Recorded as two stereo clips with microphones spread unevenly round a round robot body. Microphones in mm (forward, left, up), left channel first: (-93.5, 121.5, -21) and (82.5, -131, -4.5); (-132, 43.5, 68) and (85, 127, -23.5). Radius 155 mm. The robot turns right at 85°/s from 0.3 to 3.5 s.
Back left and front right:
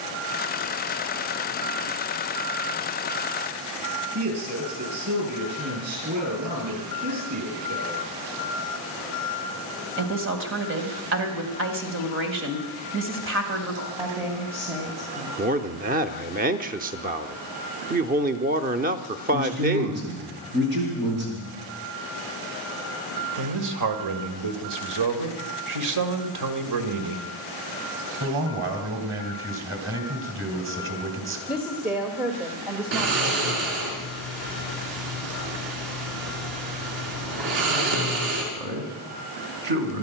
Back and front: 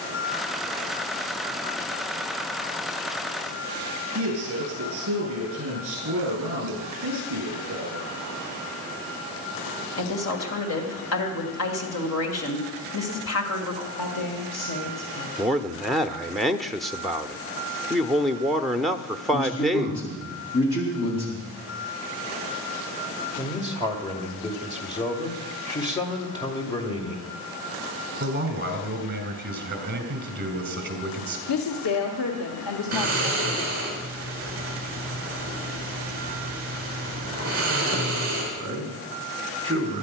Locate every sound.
4.2 s a man speaking: 10° right, 9 m
10.0 s a woman speaking: 105° right, 2.5 m
14.0 s a woman speaking: 135° right, 2 m
15.4 s a man speaking: 20° right, 0.8 m
19.3 s a man speaking: 110° right, 6.5 m
23.4 s a man speaking: 70° right, 2 m
28.2 s a man speaking: 5° right, 3 m
31.5 s a woman speaking: 140° right, 1.6 m
32.9 s snoring: 35° right, 4 m
38.5 s a man speaking: 40° right, 3.5 m